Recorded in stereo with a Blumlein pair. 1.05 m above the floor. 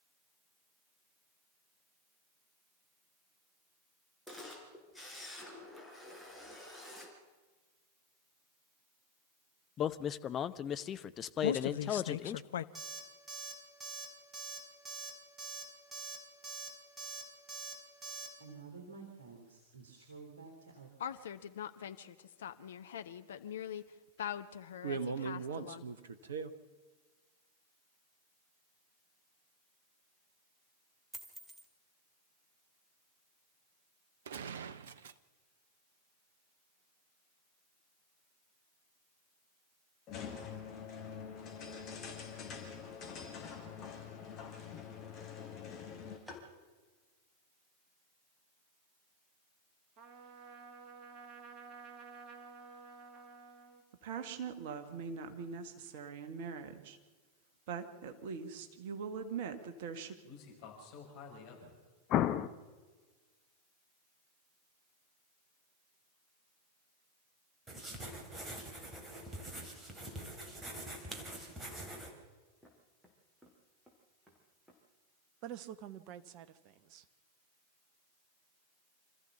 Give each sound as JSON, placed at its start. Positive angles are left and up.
{"t": 4.3, "sound": "a camera shutter", "azimuth_deg": 0, "distance_m": 4.0}
{"t": 9.8, "sound": "a man speaking", "azimuth_deg": 25, "distance_m": 0.9}
{"t": 11.4, "sound": "a man speaking", "azimuth_deg": 65, "distance_m": 0.7}
{"t": 12.8, "sound": "an alarm clock", "azimuth_deg": -15, "distance_m": 5.0}
{"t": 18.4, "sound": "a woman speaking", "azimuth_deg": -65, "distance_m": 3.0}
{"t": 21.0, "sound": "a woman speaking", "azimuth_deg": 65, "distance_m": 1.0}
{"t": 24.8, "sound": "a man speaking", "azimuth_deg": -65, "distance_m": 0.9}
{"t": 31.1, "sound": "a dropped coin", "azimuth_deg": -5, "distance_m": 1.9}
{"t": 34.2, "sound": "a gunshot", "azimuth_deg": -65, "distance_m": 0.7}
{"t": 40.1, "sound": "a squeak", "azimuth_deg": 35, "distance_m": 3.5}
{"t": 46.3, "sound": "tapping", "azimuth_deg": 0, "distance_m": 4.0}
{"t": 50.0, "sound": "a trumpet", "azimuth_deg": -30, "distance_m": 2.0}
{"t": 53.9, "sound": "a woman speaking", "azimuth_deg": -50, "distance_m": 1.8}
{"t": 60.2, "sound": "a man speaking", "azimuth_deg": 45, "distance_m": 5.5}
{"t": 62.1, "sound": "an explosion", "azimuth_deg": 35, "distance_m": 0.9}
{"t": 67.7, "sound": "writing", "azimuth_deg": -15, "distance_m": 3.5}
{"t": 71.1, "sound": "writing", "azimuth_deg": -15, "distance_m": 2.0}
{"t": 72.6, "sound": "footsteps", "azimuth_deg": -5, "distance_m": 5.0}
{"t": 75.4, "sound": "a woman speaking", "azimuth_deg": -40, "distance_m": 1.1}